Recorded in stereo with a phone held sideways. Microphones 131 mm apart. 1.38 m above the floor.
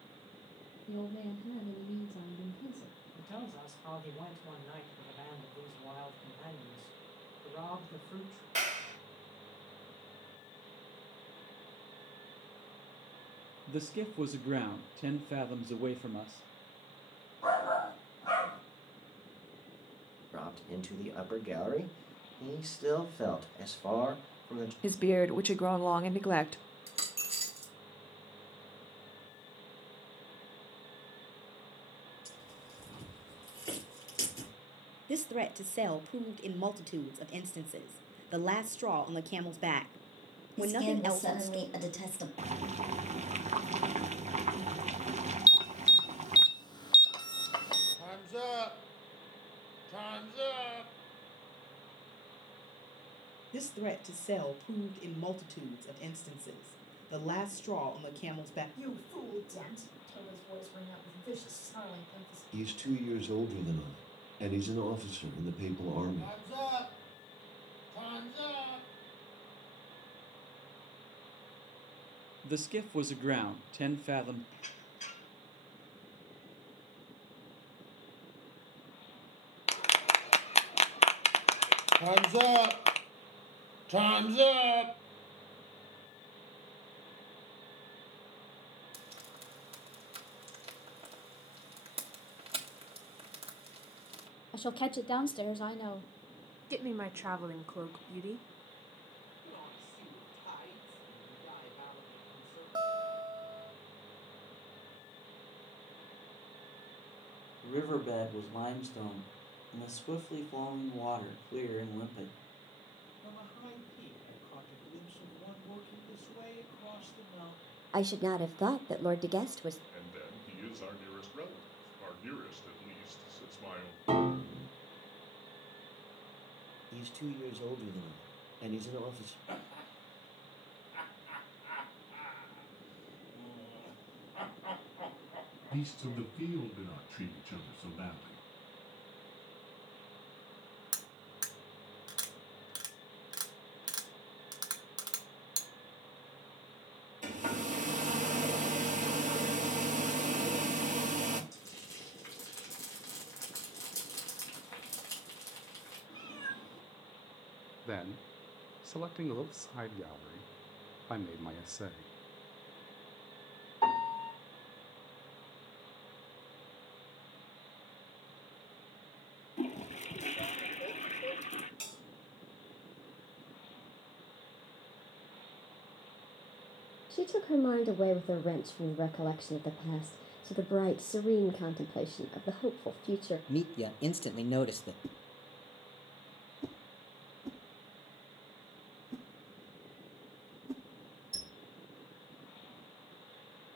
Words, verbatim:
The old man had, in the meantime, been pensive. He tells us how he went one night with a band of these wild companions to rob the fruit tree. The skiff was aground, ten fathoms away from us. Dropped into the upper gallery, he still felt as far from the... His beard, which had grown long in neglect, This threat to sell proved in multitudes of instances the last straw on the camel's back. When His nothing else was suddenly a detestable. Time's up. Time's up. This threat to sell proved in multitudes of instances the last straw on the camel's back. You fool, Dent. Taylor's voice rang out with vicious, snarling emphasis. He's two years older than I. And he's an officer in the Papal Army. Time's up! Time's up! The skiff was aground, ten fathoms. Time's up! Time's up! I shall catch it downstairs, I know. Get me my traveling cloak, Beauty. The riverbed was limestone, and the swiftly flowing water clear and limpid. From a high peak, I caught a glimpse of one working his way across the mountain. I should not have thought that Lord de Guest was... And then he is our nearest relative. Our nearest, at least, since my own... He's two years older than I, and he's an officer. Beasts of the field do not treat each other so badly. Then, selecting a little side gallery, I made my essay. She took her mind away with a wrench from the recollection of the past to the bright, serene contemplation of the hopeful future. Mitya instantly noticed that.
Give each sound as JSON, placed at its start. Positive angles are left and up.
{"t": 0.9, "sound": "a woman speaking", "side_deg": 80, "distance_m": 2.0}
{"t": 3.1, "sound": "a man speaking", "side_deg": 5, "distance_m": 2.0}
{"t": 8.6, "sound": "a clap", "side_deg": -65, "distance_m": 2.0}
{"t": 13.7, "sound": "a man speaking", "side_deg": -75, "distance_m": 0.6}
{"t": 17.4, "sound": "a shout", "side_deg": 30, "distance_m": 2.0}
{"t": 20.3, "sound": "a man speaking", "side_deg": 5, "distance_m": 2.0}
{"t": 24.8, "sound": "a woman speaking", "side_deg": 10, "distance_m": 0.6}
{"t": 26.9, "sound": "a dropped coin", "side_deg": -50, "distance_m": 1.1}
{"t": 32.2, "sound": "tearing paper", "side_deg": 30, "distance_m": 4.5}
{"t": 35.1, "sound": "a woman speaking", "side_deg": -75, "distance_m": 0.7}
{"t": 40.6, "sound": "a woman speaking", "side_deg": 80, "distance_m": 2.5}
{"t": 42.4, "sound": "boiling", "side_deg": -60, "distance_m": 0.6}
{"t": 45.5, "sound": "an alarm", "side_deg": 35, "distance_m": 0.5}
{"t": 48.0, "sound": "a man speaking", "side_deg": 5, "distance_m": 0.9}
{"t": 53.5, "sound": "a woman speaking", "side_deg": 70, "distance_m": 1.4}
{"t": 58.8, "sound": "a woman speaking", "side_deg": 30, "distance_m": 5.5}
{"t": 62.5, "sound": "a man speaking", "side_deg": -70, "distance_m": 1.9}
{"t": 66.2, "sound": "a man speaking", "side_deg": 50, "distance_m": 4.5}
{"t": 72.4, "sound": "a man speaking", "side_deg": -85, "distance_m": 0.7}
{"t": 74.5, "sound": "a squeak", "side_deg": 65, "distance_m": 0.7}
{"t": 79.7, "sound": "a clap", "side_deg": 55, "distance_m": 0.5}
{"t": 82.0, "sound": "a man speaking", "side_deg": -60, "distance_m": 1.0}
{"t": 88.9, "sound": "frying", "side_deg": -45, "distance_m": 1.5}
{"t": 94.5, "sound": "a woman speaking", "side_deg": 40, "distance_m": 0.8}
{"t": 96.7, "sound": "a woman speaking", "side_deg": -20, "distance_m": 0.8}
{"t": 99.4, "sound": "a woman speaking", "side_deg": 75, "distance_m": 4.0}
{"t": 102.8, "sound": "a guitar", "side_deg": -35, "distance_m": 0.9}
{"t": 107.6, "sound": "a man speaking", "side_deg": 60, "distance_m": 1.8}
{"t": 113.2, "sound": "a man speaking", "side_deg": 60, "distance_m": 3.0}
{"t": 117.9, "sound": "a woman speaking", "side_deg": -30, "distance_m": 0.7}
{"t": 119.9, "sound": "a man speaking", "side_deg": 0, "distance_m": 2.5}
{"t": 124.1, "sound": "a piano", "side_deg": -55, "distance_m": 1.9}
{"t": 126.9, "sound": "a man speaking", "side_deg": -60, "distance_m": 1.1}
{"t": 129.5, "sound": "laughter", "side_deg": 50, "distance_m": 3.0}
{"t": 135.7, "sound": "a man speaking", "side_deg": 45, "distance_m": 5.0}
{"t": 140.9, "sound": "cutlery clinking", "side_deg": -30, "distance_m": 0.9}
{"t": 147.2, "sound": "a hair dryer", "side_deg": -75, "distance_m": 1.4}
{"t": 151.5, "sound": "frying", "side_deg": 25, "distance_m": 3.0}
{"t": 156.1, "sound": "a cat meowing", "side_deg": 30, "distance_m": 2.0}
{"t": 157.8, "sound": "a man speaking", "side_deg": -5, "distance_m": 0.7}
{"t": 163.8, "sound": "a piano", "side_deg": 45, "distance_m": 4.5}
{"t": 169.6, "sound": "a toilet flushing", "side_deg": 60, "distance_m": 0.5}
{"t": 171.8, "sound": "a bell", "side_deg": 40, "distance_m": 3.5}
{"t": 177.1, "sound": "a woman speaking", "side_deg": 40, "distance_m": 0.6}
{"t": 183.5, "sound": "a man speaking", "side_deg": 45, "distance_m": 0.6}
{"t": 185.0, "sound": "a whoosh", "side_deg": -25, "distance_m": 0.7}
{"t": 191.3, "sound": "a squeak", "side_deg": -55, "distance_m": 2.0}